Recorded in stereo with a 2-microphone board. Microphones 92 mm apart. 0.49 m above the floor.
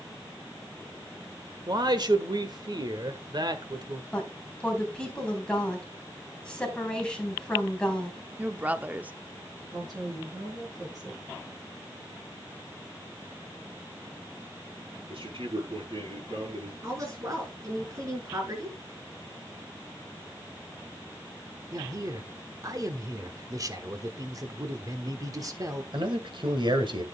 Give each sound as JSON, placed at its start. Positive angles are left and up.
{"t": 1.7, "sound": "a man speaking", "side_deg": -50, "distance_m": 1.3}
{"t": 4.1, "sound": "a woman speaking", "side_deg": 10, "distance_m": 3.5}
{"t": 8.4, "sound": "a woman speaking", "side_deg": -15, "distance_m": 0.7}
{"t": 9.7, "sound": "a woman speaking", "side_deg": -40, "distance_m": 7.0}
{"t": 15.1, "sound": "a man speaking", "side_deg": -75, "distance_m": 8.5}
{"t": 16.8, "sound": "a woman speaking", "side_deg": -35, "distance_m": 6.0}
{"t": 21.7, "sound": "a man speaking", "side_deg": -40, "distance_m": 1.3}
{"t": 25.9, "sound": "a man speaking", "side_deg": -60, "distance_m": 1.8}